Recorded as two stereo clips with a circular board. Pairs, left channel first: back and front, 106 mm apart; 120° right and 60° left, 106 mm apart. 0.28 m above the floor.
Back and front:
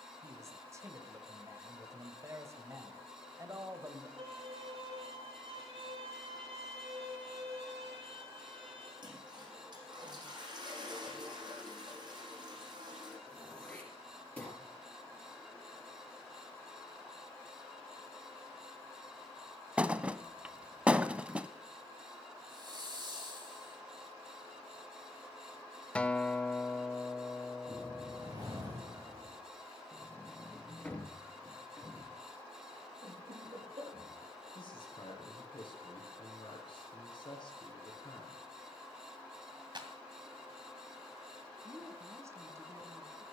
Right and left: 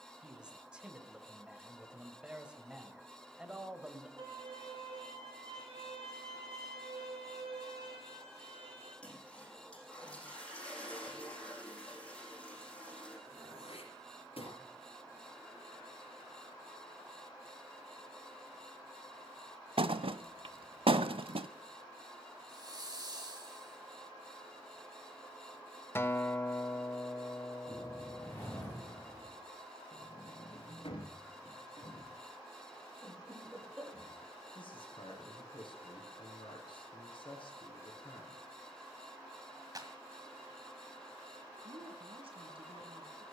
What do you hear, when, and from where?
0.2 s a man speaking: 10° right, 1.7 m
4.2 s a violin: 20° left, 9.5 m
9.0 s a toilet flushing: 40° right, 5.5 m
13.3 s throat clearing: 105° right, 5.5 m
19.8 s a thud: 80° left, 0.5 m
22.5 s a hiss: 25° left, 2.5 m
25.9 s a guitar: 120° right, 0.6 m
27.7 s a whoosh: 50° right, 4 m
29.9 s a sliding door: 100° right, 2.0 m
33.0 s laughter: 20° right, 8 m
34.5 s a man speaking: 145° right, 4 m
39.8 s a clap: 20° left, 1.9 m
41.6 s a woman speaking: 60° left, 2 m